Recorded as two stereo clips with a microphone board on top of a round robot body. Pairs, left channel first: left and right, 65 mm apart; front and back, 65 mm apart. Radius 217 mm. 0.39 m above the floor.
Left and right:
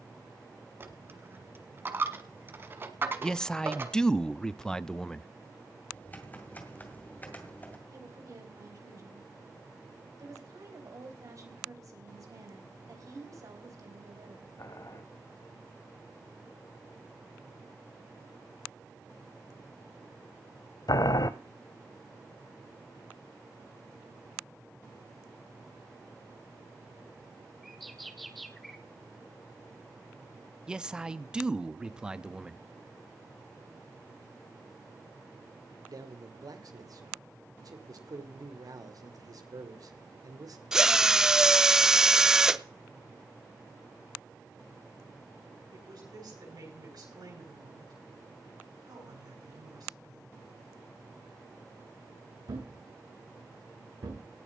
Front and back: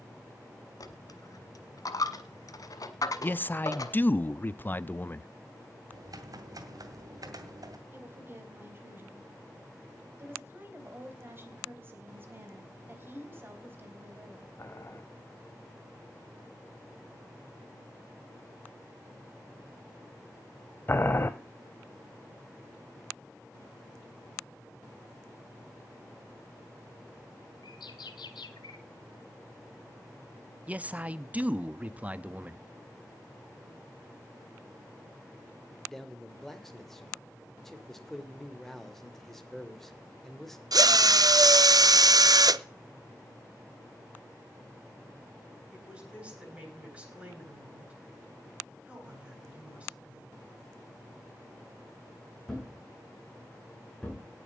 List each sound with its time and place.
0.8 s a dropped coin: 30° right, 1.5 m
3.2 s a man speaking: 20° left, 0.8 m
5.9 s typing on a keyboard: 155° left, 2.5 m
7.9 s a woman speaking: 125° right, 4 m
14.6 s boiling: 50° left, 2 m
20.9 s boiling: 65° left, 0.6 m
27.6 s a bird: straight ahead, 0.6 m
30.7 s a man speaking: 150° right, 1.1 m
35.9 s a man speaking: 85° right, 2.5 m
40.7 s a drill: 170° right, 0.8 m
45.7 s a woman speaking: 105° right, 9.5 m
52.5 s a thud: 85° right, 5.5 m